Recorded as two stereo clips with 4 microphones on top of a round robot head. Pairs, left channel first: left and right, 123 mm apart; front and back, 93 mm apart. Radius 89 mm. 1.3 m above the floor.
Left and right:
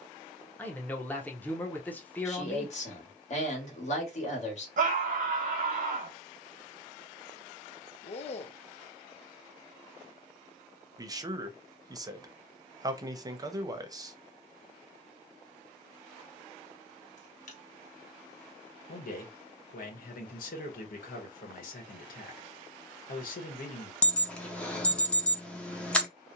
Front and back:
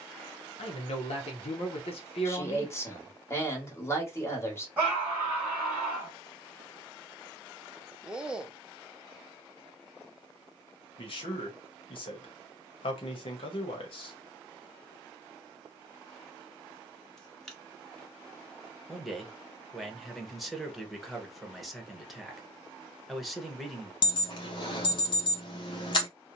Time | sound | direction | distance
0.6 | a man speaking | 15° left | 0.7 m
2.2 | a man speaking | 65° left | 1.5 m
4.8 | a scream | 95° right | 1.0 m
8.0 | a man speaking | 100° left | 0.6 m
11.0 | a man speaking | 30° right | 0.8 m
17.2 | a camera shutter | 85° left | 1.1 m
18.9 | a man speaking | 90° left | 1.0 m
24.0 | an alarm | 10° left | 0.7 m